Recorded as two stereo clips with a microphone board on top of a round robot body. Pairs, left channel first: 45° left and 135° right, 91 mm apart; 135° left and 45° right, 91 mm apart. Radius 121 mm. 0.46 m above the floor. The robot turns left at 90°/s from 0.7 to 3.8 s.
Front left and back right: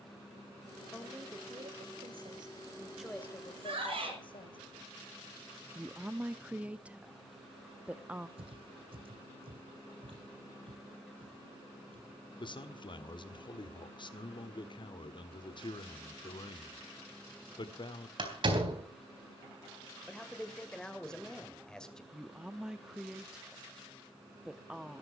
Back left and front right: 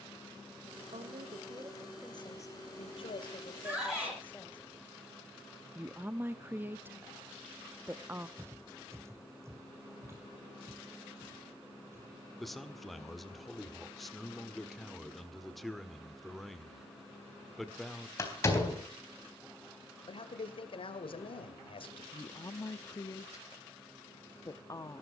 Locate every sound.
0.9 s a woman speaking: 35° right, 2.5 m; by 4.6 s 65° left, 2.5 m
3.6 s a shout: 110° right, 6.5 m; by 4.2 s 130° right, 6.5 m
5.8 s a woman speaking: 80° right, 0.8 m
8.4 s footsteps: 110° right, 0.8 m; by 12.2 s 105° right, 3.5 m
12.4 s a man speaking: 45° left, 1.8 m
18.2 s a door slam: 165° right, 3.5 m
20.1 s a man speaking: 125° left, 2.5 m
22.1 s a woman speaking: 145° left, 0.9 m